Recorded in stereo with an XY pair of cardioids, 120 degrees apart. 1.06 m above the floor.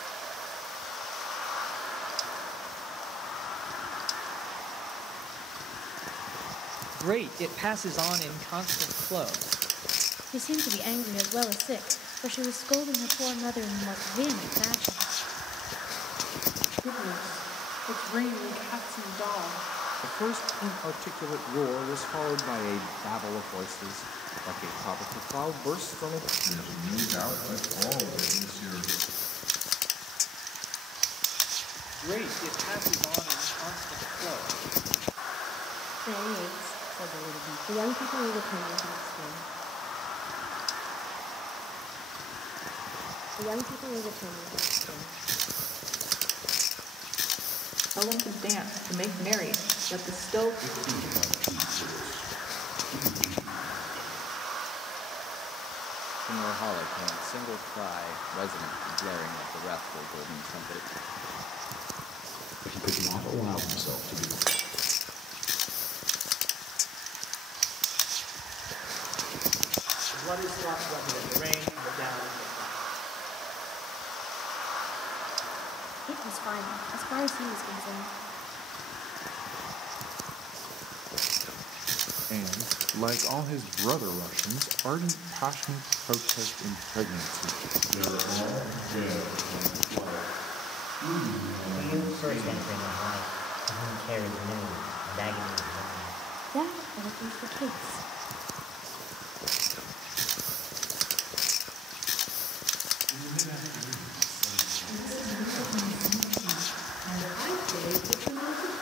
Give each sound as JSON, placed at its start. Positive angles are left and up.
{"t": 7.0, "sound": "a man speaking", "azimuth_deg": -50, "distance_m": 0.6}
{"t": 10.3, "sound": "a woman speaking", "azimuth_deg": 30, "distance_m": 1.1}
{"t": 16.8, "sound": "a woman speaking", "azimuth_deg": 45, "distance_m": 2.5}
{"t": 20.0, "sound": "a man speaking", "azimuth_deg": 35, "distance_m": 1.1}
{"t": 26.4, "sound": "a man speaking", "azimuth_deg": 45, "distance_m": 5.0}
{"t": 31.9, "sound": "a man speaking", "azimuth_deg": 15, "distance_m": 1.7}
{"t": 36.1, "sound": "a woman speaking", "azimuth_deg": 15, "distance_m": 1.7}
{"t": 37.7, "sound": "a woman speaking", "azimuth_deg": 10, "distance_m": 1.0}
{"t": 43.4, "sound": "a woman speaking", "azimuth_deg": -10, "distance_m": 1.0}
{"t": 48.0, "sound": "a woman speaking", "azimuth_deg": -15, "distance_m": 2.5}
{"t": 50.6, "sound": "a man speaking", "azimuth_deg": -65, "distance_m": 7.5}
{"t": 56.3, "sound": "a man speaking", "azimuth_deg": 55, "distance_m": 0.8}
{"t": 62.6, "sound": "a man speaking", "azimuth_deg": 60, "distance_m": 2.5}
{"t": 64.5, "sound": "breaking glass", "azimuth_deg": -40, "distance_m": 2.5}
{"t": 70.1, "sound": "a man speaking", "azimuth_deg": -50, "distance_m": 4.5}
{"t": 76.1, "sound": "a woman speaking", "azimuth_deg": 45, "distance_m": 1.8}
{"t": 82.3, "sound": "a man speaking", "azimuth_deg": -65, "distance_m": 0.6}
{"t": 87.9, "sound": "a man speaking", "azimuth_deg": -65, "distance_m": 6.5}
{"t": 91.8, "sound": "a man speaking", "azimuth_deg": 40, "distance_m": 5.5}
{"t": 96.5, "sound": "a woman speaking", "azimuth_deg": -45, "distance_m": 1.6}
{"t": 103.1, "sound": "a man speaking", "azimuth_deg": -65, "distance_m": 6.5}
{"t": 104.9, "sound": "a woman speaking", "azimuth_deg": -65, "distance_m": 8.0}
{"t": 107.3, "sound": "a woman speaking", "azimuth_deg": -70, "distance_m": 9.5}